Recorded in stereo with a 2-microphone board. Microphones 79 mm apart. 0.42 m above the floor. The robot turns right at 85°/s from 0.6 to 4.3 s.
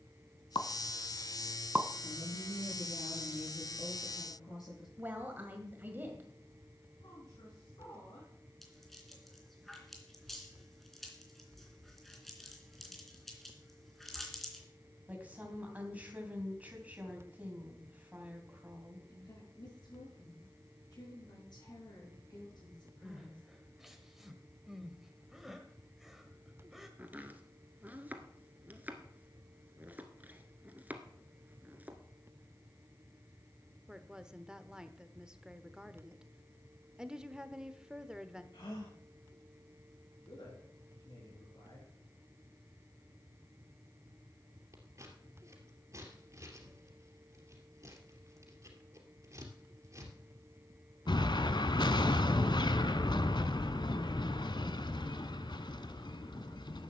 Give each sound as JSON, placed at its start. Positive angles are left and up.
{"t": 0.6, "sound": "a pop", "side_deg": 80, "distance_m": 1.1}
{"t": 2.0, "sound": "a woman speaking", "azimuth_deg": -135, "distance_m": 7.0}
{"t": 5.0, "sound": "a woman speaking", "side_deg": -25, "distance_m": 1.8}
{"t": 7.0, "sound": "a woman speaking", "side_deg": 75, "distance_m": 5.0}
{"t": 8.6, "sound": "a rattle", "side_deg": 5, "distance_m": 3.0}
{"t": 15.1, "sound": "a woman speaking", "side_deg": -20, "distance_m": 3.5}
{"t": 19.1, "sound": "a woman speaking", "side_deg": 65, "distance_m": 8.0}
{"t": 23.0, "sound": "crying", "side_deg": -5, "distance_m": 1.5}
{"t": 27.0, "sound": "chopping", "side_deg": -20, "distance_m": 1.4}
{"t": 33.9, "sound": "a woman speaking", "side_deg": -10, "distance_m": 0.8}
{"t": 38.5, "sound": "a gasp", "side_deg": 75, "distance_m": 7.0}
{"t": 40.3, "sound": "a man speaking", "side_deg": 75, "distance_m": 7.0}
{"t": 44.7, "sound": "scissors", "side_deg": -40, "distance_m": 2.5}
{"t": 51.1, "sound": "an explosion", "side_deg": 75, "distance_m": 0.8}